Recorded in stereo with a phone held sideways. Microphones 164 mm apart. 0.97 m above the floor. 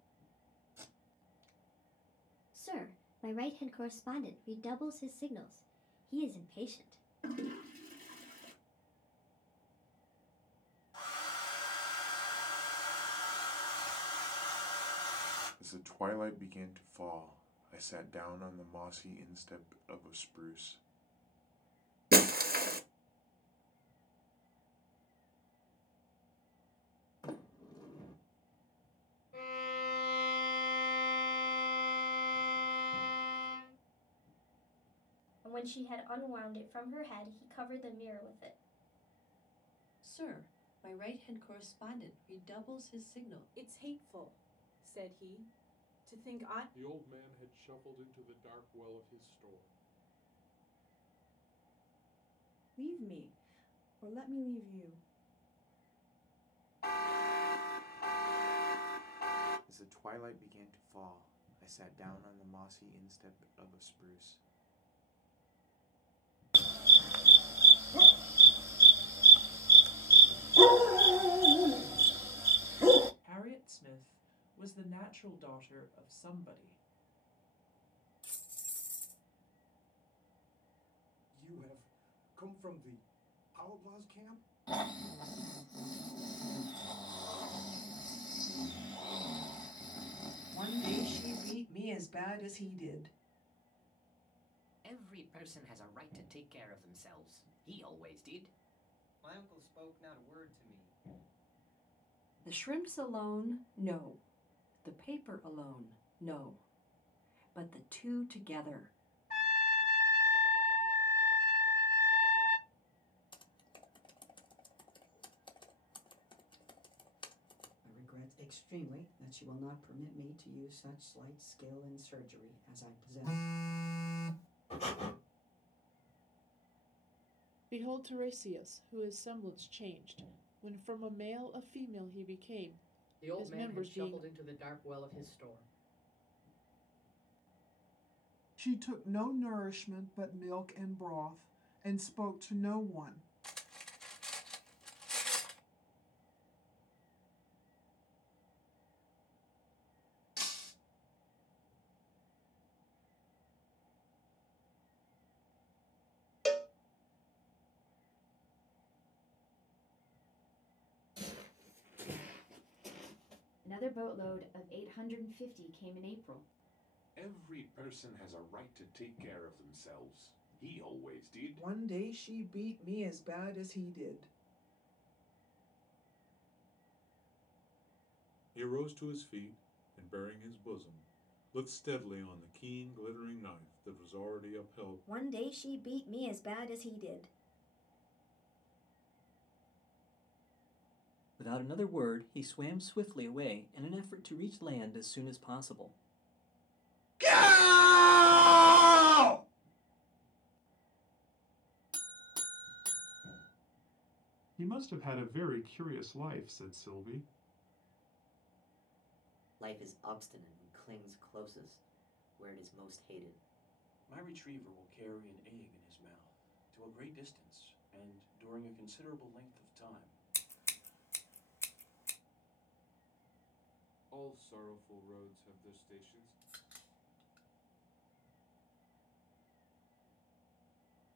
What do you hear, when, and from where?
0.8 s tape being pulled: 15° right (ahead or behind), 1.1 m
2.5 s a woman speaking: 10° left (ahead or behind), 1.0 m
7.2 s a toilet flushing: 60° right (ahead or behind), 1.7 m
10.9 s a hair dryer: 25° left (ahead or behind), 1.8 m
15.6 s a man speaking: 15° right (ahead or behind), 0.9 m
22.1 s breaking glass: 70° right (ahead or behind), 0.6 m
27.2 s a sliding door: 25° left (ahead or behind), 0.7 m
29.3 s a violin: 85° left, 3 m
35.4 s a woman speaking: 50° left (ahead or behind), 2 m
40.0 s a woman speaking: 50° left (ahead or behind), 1.6 m
43.6 s a woman speaking: 20° right (ahead or behind), 2 m
46.7 s a man speaking: 40° right (ahead or behind), 0.7 m
52.8 s a woman speaking: centre (ahead or behind), 0.9 m
56.8 s a buzzer: 75° left (ahead or behind), 0.6 m
59.7 s a man speaking: 20° right (ahead or behind), 0.7 m
66.5 s a dog barking: 15° right (ahead or behind), 0.6 m
73.2 s a woman speaking: 60° left (ahead or behind), 1.5 m
78.2 s keys jangling: 30° left (ahead or behind), 1.3 m
81.3 s a man speaking: 25° right (ahead or behind), 2 m
84.7 s snoring: 25° left (ahead or behind), 0.9 m
90.5 s a woman speaking: 75° left (ahead or behind), 3 m
94.8 s a man speaking: 5° right (ahead or behind), 1.3 m
99.2 s a man speaking: 15° right (ahead or behind), 2.5 m
102.5 s a woman speaking: 10° left (ahead or behind), 1.4 m
109.3 s a trumpet: 70° left (ahead or behind), 1.6 m
113.3 s typing on a keyboard: 30° left (ahead or behind), 0.6 m
117.8 s a man speaking: 30° left (ahead or behind), 1.8 m
123.2 s a phone buzzing: 20° left (ahead or behind), 0.9 m
124.7 s breathing: 40° left (ahead or behind), 1.9 m
127.7 s a woman speaking: 45° right (ahead or behind), 0.6 m
133.2 s a man speaking: 80° left, 2.5 m
138.6 s a woman speaking: 5° left (ahead or behind), 0.7 m
143.4 s cutlery clinking: 5° left (ahead or behind), 0.8 m
150.4 s breaking glass: 80° left, 2.5 m
156.4 s a cowbell: centre (ahead or behind), 0.5 m
161.2 s footsteps: 30° right (ahead or behind), 1.0 m; by 163.4 s 5° left (ahead or behind), 1.7 m
163.7 s a woman speaking: 45° left (ahead or behind), 1.1 m
167.2 s a man speaking: 85° left, 1.5 m
171.6 s a woman speaking: 35° right (ahead or behind), 2 m
178.6 s a man speaking: 40° left (ahead or behind), 0.9 m
185.1 s a woman speaking: 30° left (ahead or behind), 1.0 m
191.4 s a man speaking: 25° left (ahead or behind), 0.8 m
197.2 s a scream: 10° right (ahead or behind), 1.5 m
201.9 s a buzzer: 25° right (ahead or behind), 0.9 m
204.6 s a man speaking: 15° right (ahead or behind), 0.8 m
209.6 s a man speaking: 35° right (ahead or behind), 1.5 m
214.1 s a man speaking: 65° left (ahead or behind), 2 m
220.3 s scissors: 15° left (ahead or behind), 0.6 m
224.1 s a man speaking: 75° left (ahead or behind), 3 m
226.4 s a crack: 10° right (ahead or behind), 1.4 m